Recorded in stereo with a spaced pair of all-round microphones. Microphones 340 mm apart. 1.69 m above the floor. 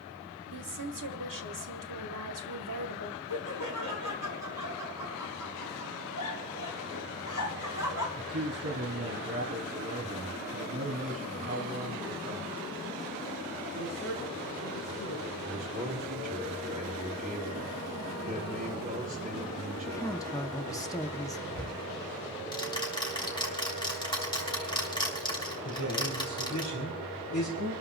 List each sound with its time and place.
0.5 s a woman speaking: 70° right (ahead or behind), 1.5 m
3.3 s laughter: 60° left (ahead or behind), 4 m
8.2 s a man speaking: 45° right (ahead or behind), 4 m
13.7 s a man speaking: 45° left (ahead or behind), 7 m
15.4 s a man speaking: 25° right (ahead or behind), 4 m
19.9 s a woman speaking: 10° left (ahead or behind), 1.1 m
21.5 s ticking: 15° left (ahead or behind), 3 m
25.6 s a man speaking: 60° left (ahead or behind), 3.5 m